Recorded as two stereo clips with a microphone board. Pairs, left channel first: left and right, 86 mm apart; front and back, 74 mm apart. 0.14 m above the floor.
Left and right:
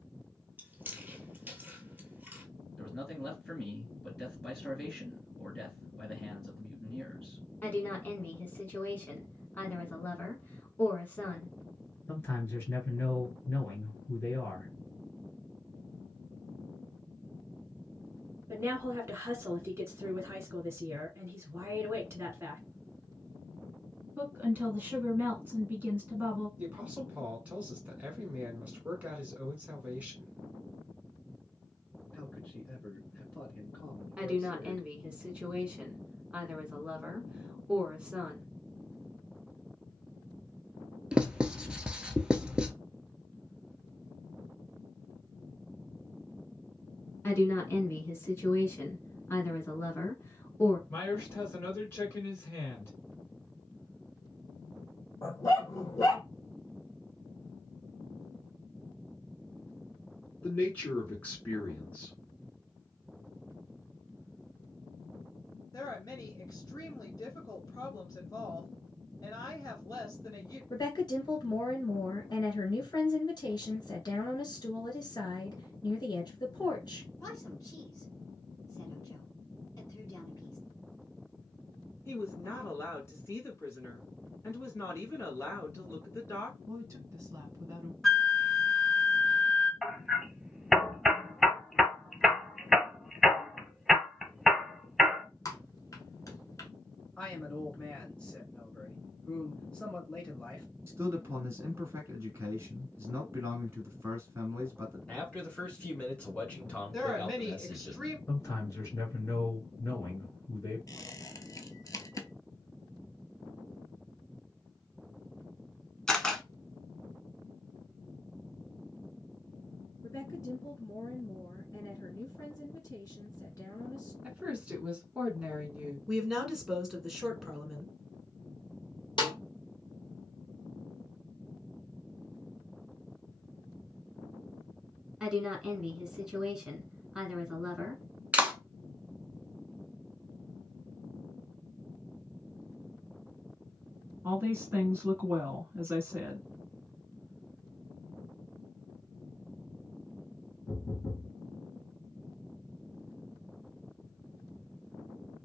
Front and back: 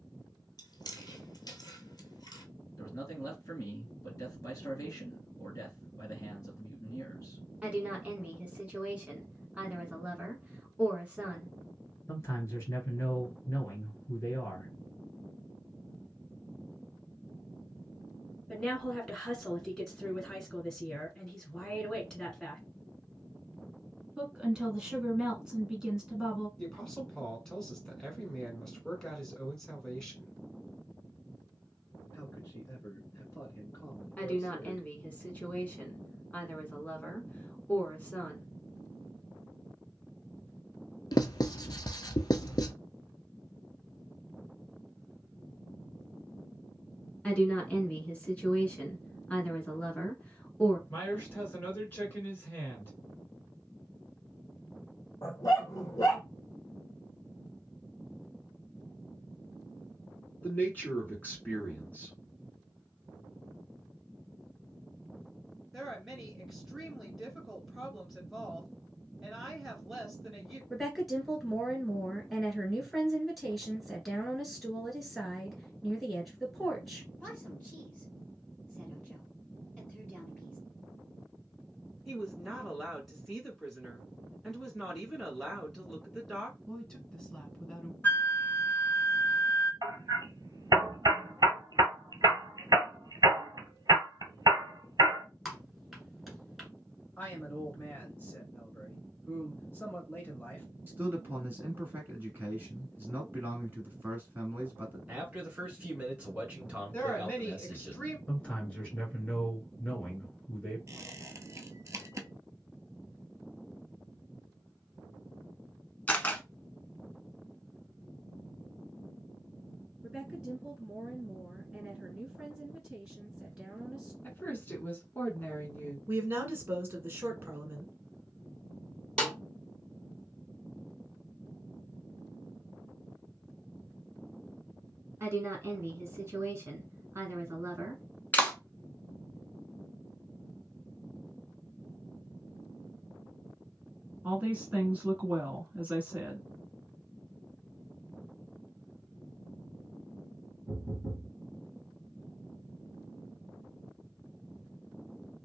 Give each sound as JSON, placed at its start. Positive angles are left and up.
{"t": 0.6, "sound": "chewing", "azimuth_deg": -20, "distance_m": 0.8}
{"t": 2.8, "sound": "a man speaking", "azimuth_deg": 15, "distance_m": 1.6}
{"t": 7.6, "sound": "a woman speaking", "azimuth_deg": 130, "distance_m": 1.2}
{"t": 12.1, "sound": "a man speaking", "azimuth_deg": 35, "distance_m": 2.0}
{"t": 18.5, "sound": "a woman speaking", "azimuth_deg": -80, "distance_m": 1.5}
{"t": 24.2, "sound": "a woman speaking", "azimuth_deg": -115, "distance_m": 1.4}
{"t": 26.6, "sound": "a man speaking", "azimuth_deg": -65, "distance_m": 1.5}
{"t": 32.1, "sound": "a man speaking", "azimuth_deg": 30, "distance_m": 1.6}
{"t": 34.2, "sound": "a woman speaking", "azimuth_deg": -35, "distance_m": 1.2}
{"t": 41.1, "sound": "writing", "azimuth_deg": -10, "distance_m": 0.5}
{"t": 47.2, "sound": "a woman speaking", "azimuth_deg": 60, "distance_m": 1.4}
{"t": 50.9, "sound": "a man speaking", "azimuth_deg": 45, "distance_m": 2.0}
{"t": 55.2, "sound": "a dog barking", "azimuth_deg": 40, "distance_m": 1.4}
{"t": 60.4, "sound": "a man speaking", "azimuth_deg": 40, "distance_m": 1.9}
{"t": 65.7, "sound": "a woman speaking", "azimuth_deg": 90, "distance_m": 1.9}
{"t": 70.7, "sound": "a woman speaking", "azimuth_deg": 85, "distance_m": 1.9}
{"t": 77.2, "sound": "a woman speaking", "azimuth_deg": 70, "distance_m": 2.0}
{"t": 82.0, "sound": "a woman speaking", "azimuth_deg": 85, "distance_m": 1.7}
{"t": 86.7, "sound": "a woman speaking", "azimuth_deg": -70, "distance_m": 1.8}
{"t": 88.0, "sound": "a flute", "azimuth_deg": 5, "distance_m": 0.6}
{"t": 89.8, "sound": "hammering", "azimuth_deg": 180, "distance_m": 1.1}
{"t": 95.5, "sound": "typing on a keyboard", "azimuth_deg": 90, "distance_m": 1.2}
{"t": 97.2, "sound": "a man speaking", "azimuth_deg": 25, "distance_m": 1.7}
{"t": 100.9, "sound": "a man speaking", "azimuth_deg": -135, "distance_m": 1.3}
{"t": 105.1, "sound": "a man speaking", "azimuth_deg": 140, "distance_m": 1.6}
{"t": 106.9, "sound": "a woman speaking", "azimuth_deg": 5, "distance_m": 1.6}
{"t": 108.3, "sound": "a man speaking", "azimuth_deg": 60, "distance_m": 2.0}
{"t": 110.9, "sound": "a squeak", "azimuth_deg": 135, "distance_m": 0.6}
{"t": 116.1, "sound": "a camera shutter", "azimuth_deg": 20, "distance_m": 0.7}
{"t": 120.0, "sound": "a woman speaking", "azimuth_deg": 95, "distance_m": 1.7}
{"t": 124.2, "sound": "a woman speaking", "azimuth_deg": -30, "distance_m": 1.1}
{"t": 126.1, "sound": "a woman speaking", "azimuth_deg": -170, "distance_m": 1.1}
{"t": 129.2, "sound": "a snare drum", "azimuth_deg": 75, "distance_m": 1.4}
{"t": 135.2, "sound": "a woman speaking", "azimuth_deg": -170, "distance_m": 1.6}
{"t": 138.3, "sound": "a clap", "azimuth_deg": -35, "distance_m": 0.9}
{"t": 144.2, "sound": "a woman speaking", "azimuth_deg": -130, "distance_m": 1.3}
{"t": 150.7, "sound": "knocking", "azimuth_deg": 140, "distance_m": 1.1}